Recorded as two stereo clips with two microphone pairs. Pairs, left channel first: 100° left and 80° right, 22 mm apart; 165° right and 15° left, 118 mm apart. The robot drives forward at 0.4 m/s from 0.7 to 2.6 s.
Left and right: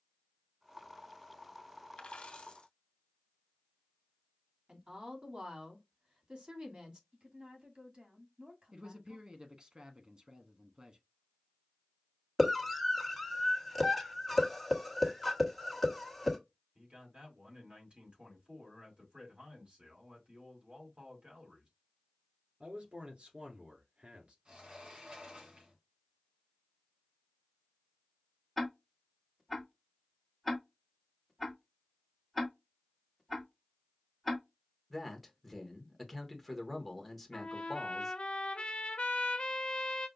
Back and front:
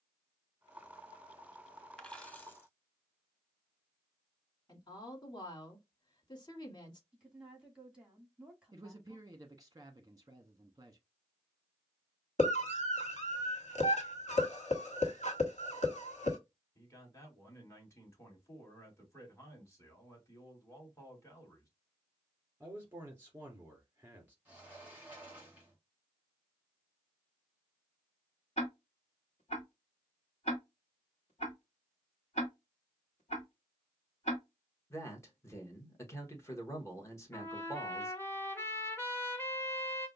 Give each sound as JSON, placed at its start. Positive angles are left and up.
{"t": 2.0, "sound": "a dropped coin", "azimuth_deg": 110, "distance_m": 0.9}
{"t": 4.7, "sound": "a woman speaking", "azimuth_deg": -110, "distance_m": 1.9}
{"t": 7.1, "sound": "a woman speaking", "azimuth_deg": -65, "distance_m": 2.0}
{"t": 8.7, "sound": "a man speaking", "azimuth_deg": -40, "distance_m": 1.0}
{"t": 12.4, "sound": "a scream", "azimuth_deg": -165, "distance_m": 1.5}
{"t": 16.8, "sound": "a man speaking", "azimuth_deg": -100, "distance_m": 2.5}
{"t": 22.6, "sound": "a man speaking", "azimuth_deg": -55, "distance_m": 2.0}
{"t": 24.4, "sound": "a sliding door", "azimuth_deg": -55, "distance_m": 1.9}
{"t": 28.6, "sound": "ticking", "azimuth_deg": -165, "distance_m": 1.2}
{"t": 34.9, "sound": "a man speaking", "azimuth_deg": -155, "distance_m": 1.1}
{"t": 37.3, "sound": "a trumpet", "azimuth_deg": 130, "distance_m": 0.8}